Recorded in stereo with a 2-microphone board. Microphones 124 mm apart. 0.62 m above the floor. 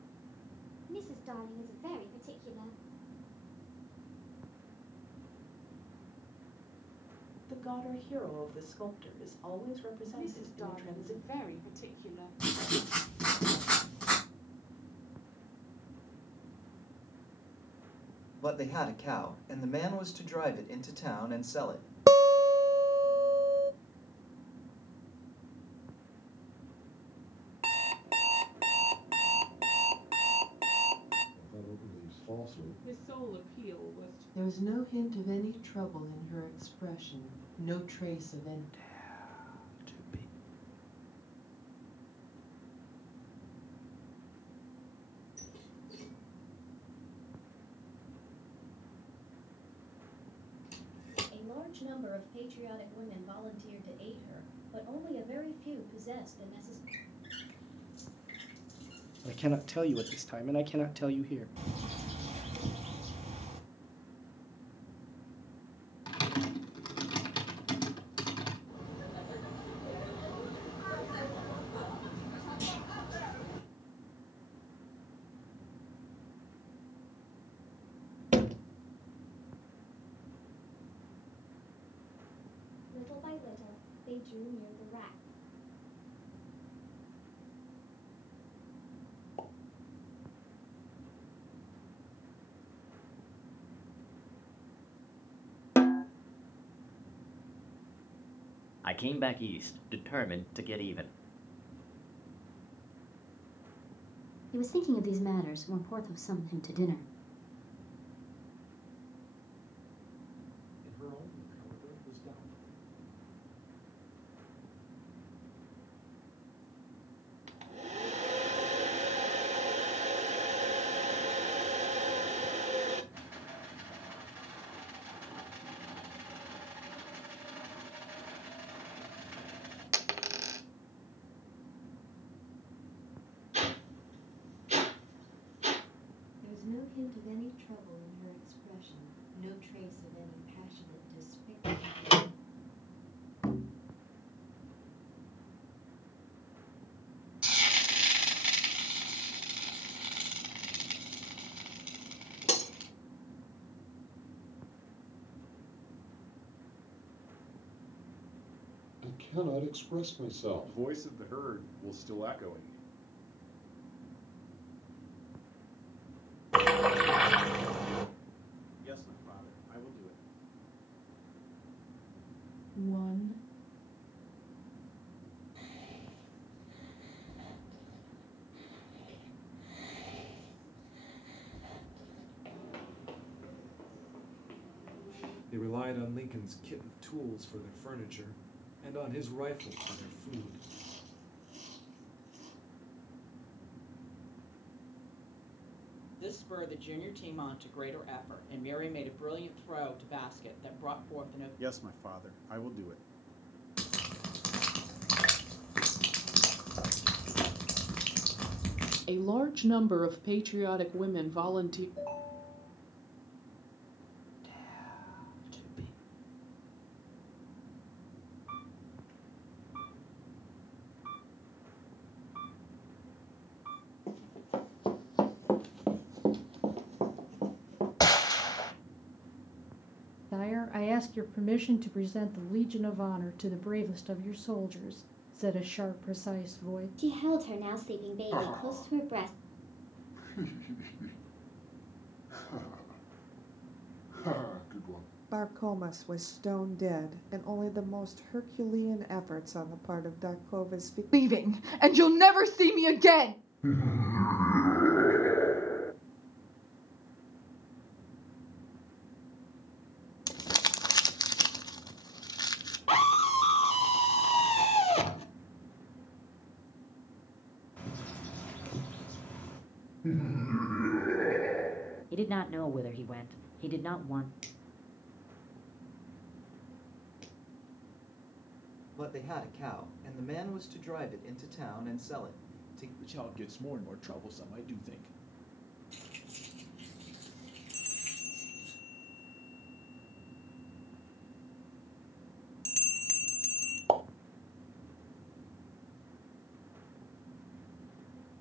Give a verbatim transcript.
Missus Darling is very particular. The god or hero of the sculptor is always represented Missus in the Darling is very particular. But they had a cow, and the man was to drive it into town and sell it. His sole appeal was to... There was no hint of any trouble in her expression, no trace of any... Dare to be. A large number of patriotic women volunteered to aid her, but only a very few possessed the necessary... I cannot tell you at this time, and I cannot tell you here. Little by little, they drew near the rack. I came back east, determined to get even. He was thinking of these matters when Porthos summoned him to dinner. In her own look, however, was doubt. There was no hint of any trouble in her expression, no trace of any passionate despair. I cannot express myself. The voice of the herd will still echo in me. Yes, my father, I will do it. One. They relied on Lincoln's kit of tools for their furniture, and on his rifle for their food. This spurred the junior team on to greater effort, and Mary made a brilliant throw to basket that brought forth an open... Yes, my father, I will do it. A large number of patriotic women volunteered. Dare to be. Sire, I ask your permission to present the Legion of Honor to the bravest of your soldiers, said a sharp, precise voice. She held her now sleeping baby oh. close to her breast. Good one. Barcomas was stone dead, and only the most Herculean efforts on the part of Darkova's leaving, and you'll never see me again! He did not know whither he went. He did not want... But they had a cow, and the man was to drive it into town and sell it. To... The child gets more and more troublesome, I do think.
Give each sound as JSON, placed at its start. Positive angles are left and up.
{"t": 0.9, "sound": "a woman speaking", "side_deg": 0, "distance_m": 1.3}
{"t": 7.5, "sound": "a woman speaking", "side_deg": 0, "distance_m": 5.0}
{"t": 10.1, "sound": "a woman speaking", "side_deg": 20, "distance_m": 1.7}
{"t": 12.4, "sound": "writing", "side_deg": 5, "distance_m": 4.5}
{"t": 18.4, "sound": "a man speaking", "side_deg": 30, "distance_m": 2.0}
{"t": 22.1, "sound": "a guitar", "side_deg": -30, "distance_m": 0.5}
{"t": 27.6, "sound": "an alarm clock", "side_deg": -55, "distance_m": 0.6}
{"t": 31.4, "sound": "a man speaking", "side_deg": 40, "distance_m": 3.0}
{"t": 32.8, "sound": "a woman speaking", "side_deg": 30, "distance_m": 4.5}
{"t": 34.4, "sound": "a woman speaking", "side_deg": 30, "distance_m": 4.5}
{"t": 38.7, "sound": "whispering", "side_deg": 15, "distance_m": 0.7}
{"t": 45.4, "sound": "a squeak", "side_deg": 75, "distance_m": 2.5}
{"t": 51.3, "sound": "a woman speaking", "side_deg": -55, "distance_m": 3.5}
{"t": 56.9, "sound": "a squeak", "side_deg": 55, "distance_m": 1.9}
{"t": 59.2, "sound": "a man speaking", "side_deg": 0, "distance_m": 1.1}
{"t": 61.6, "sound": "a bird", "side_deg": -65, "distance_m": 1.8}
{"t": 66.1, "sound": "typing on a keyboard", "side_deg": 40, "distance_m": 1.6}
{"t": 68.7, "sound": "laughter", "side_deg": 35, "distance_m": 2.5}
{"t": 72.6, "sound": "a clunk", "side_deg": -20, "distance_m": 4.0}
{"t": 78.3, "sound": "a thud", "side_deg": -85, "distance_m": 1.0}
{"t": 82.9, "sound": "a woman speaking", "side_deg": 65, "distance_m": 3.0}
{"t": 89.4, "sound": "a pop", "side_deg": 75, "distance_m": 0.6}
{"t": 95.8, "sound": "a snare drum", "side_deg": 20, "distance_m": 0.8}
{"t": 98.8, "sound": "a man speaking", "side_deg": 15, "distance_m": 0.8}
{"t": 104.5, "sound": "a woman speaking", "side_deg": 25, "distance_m": 1.2}
{"t": 110.8, "sound": "a man speaking", "side_deg": -20, "distance_m": 5.0}
{"t": 117.5, "sound": "a hair dryer", "side_deg": -65, "distance_m": 1.0}
{"t": 123.1, "sound": "a rattle", "side_deg": -15, "distance_m": 5.0}
{"t": 129.9, "sound": "a dropped coin", "side_deg": -25, "distance_m": 0.7}
{"t": 133.5, "sound": "a whoosh", "side_deg": -75, "distance_m": 2.5}
{"t": 136.4, "sound": "a woman speaking", "side_deg": -75, "distance_m": 3.5}
{"t": 141.6, "sound": "a door slam", "side_deg": 50, "distance_m": 2.5}
{"t": 143.4, "sound": "knocking", "side_deg": 25, "distance_m": 3.0}
{"t": 147.4, "sound": "frying", "side_deg": -10, "distance_m": 6.0}
{"t": 152.5, "sound": "breaking glass", "side_deg": 60, "distance_m": 1.0}
{"t": 159.0, "sound": "a man speaking", "side_deg": -65, "distance_m": 2.5}
{"t": 160.7, "sound": "a man speaking", "side_deg": -25, "distance_m": 1.4}
{"t": 166.5, "sound": "a splash", "side_deg": 0, "distance_m": 1.7}
{"t": 168.8, "sound": "a man speaking", "side_deg": -15, "distance_m": 4.5}
{"t": 172.8, "sound": "a woman speaking", "side_deg": 60, "distance_m": 1.2}
{"t": 175.6, "sound": "whispering", "side_deg": -45, "distance_m": 3.5}
{"t": 182.4, "sound": "footsteps", "side_deg": 40, "distance_m": 4.5}
{"t": 185.5, "sound": "a man speaking", "side_deg": -5, "distance_m": 1.7}
{"t": 189.6, "sound": "chewing", "side_deg": -80, "distance_m": 4.0}
{"t": 196.2, "sound": "a woman speaking", "side_deg": 50, "distance_m": 1.6}
{"t": 201.6, "sound": "a man speaking", "side_deg": -25, "distance_m": 0.8}
{"t": 203.8, "sound": "dripping", "side_deg": 10, "distance_m": 1.8}
{"t": 209.1, "sound": "a woman speaking", "side_deg": -35, "distance_m": 0.9}
{"t": 212.0, "sound": "a ringtone", "side_deg": 45, "distance_m": 4.0}
{"t": 214.4, "sound": "whispering", "side_deg": 40, "distance_m": 4.0}
{"t": 218.5, "sound": "a camera shutter", "side_deg": -15, "distance_m": 5.5}
{"t": 224.1, "sound": "running footsteps", "side_deg": 55, "distance_m": 2.0}
{"t": 228.0, "sound": "a gunshot", "side_deg": 30, "distance_m": 0.9}
{"t": 230.3, "sound": "a woman speaking", "side_deg": -5, "distance_m": 0.7}
{"t": 237.0, "sound": "a woman speaking", "side_deg": -55, "distance_m": 1.4}
{"t": 238.3, "sound": "laughter", "side_deg": 25, "distance_m": 1.2}
{"t": 245.3, "sound": "a woman speaking", "side_deg": -30, "distance_m": 0.6}
{"t": 251.1, "sound": "a shout", "side_deg": -25, "distance_m": 0.6}
{"t": 253.6, "sound": "laughter", "side_deg": 20, "distance_m": 0.5}
{"t": 260.3, "sound": "crumpling", "side_deg": 35, "distance_m": 0.5}
{"t": 262.9, "sound": "a scream", "side_deg": 55, "distance_m": 1.5}
{"t": 267.8, "sound": "a bird", "side_deg": 10, "distance_m": 1.7}
{"t": 270.0, "sound": "laughter", "side_deg": 10, "distance_m": 0.5}
{"t": 272.1, "sound": "a man speaking", "side_deg": 15, "distance_m": 1.0}
{"t": 274.4, "sound": "a finger snap", "side_deg": -5, "distance_m": 3.0}
{"t": 279.0, "sound": "a man speaking", "side_deg": 5, "distance_m": 1.9}
{"t": 283.0, "sound": "a man speaking", "side_deg": 0, "distance_m": 0.9}
{"t": 285.9, "sound": "keys jangling", "side_deg": -65, "distance_m": 2.5}
{"t": 287.7, "sound": "a bell", "side_deg": 20, "distance_m": 1.5}
{"t": 293.9, "sound": "a pop", "side_deg": -55, "distance_m": 0.5}